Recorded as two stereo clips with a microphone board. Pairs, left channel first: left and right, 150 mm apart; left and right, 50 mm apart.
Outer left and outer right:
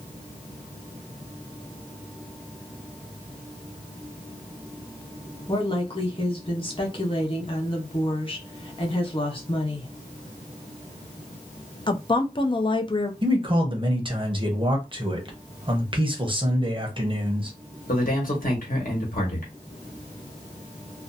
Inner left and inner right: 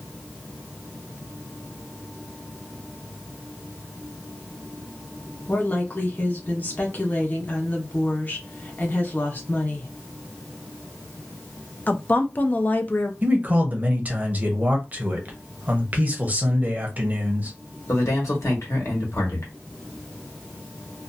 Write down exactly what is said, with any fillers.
More likely he has been speculating on the bourse and has lost money. A bump on the library. He recalled the many times he had walked to it on the peaceful Sunday afternoons. Well, the damsel thanked her and departed.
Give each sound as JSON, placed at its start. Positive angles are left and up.
{"t": 5.5, "sound": "a woman speaking", "side_deg": 35, "distance_m": 1.0}
{"t": 11.9, "sound": "a woman speaking", "side_deg": 35, "distance_m": 0.5}
{"t": 13.2, "sound": "a man speaking", "side_deg": -35, "distance_m": 0.8}
{"t": 17.9, "sound": "a man speaking", "side_deg": 70, "distance_m": 1.4}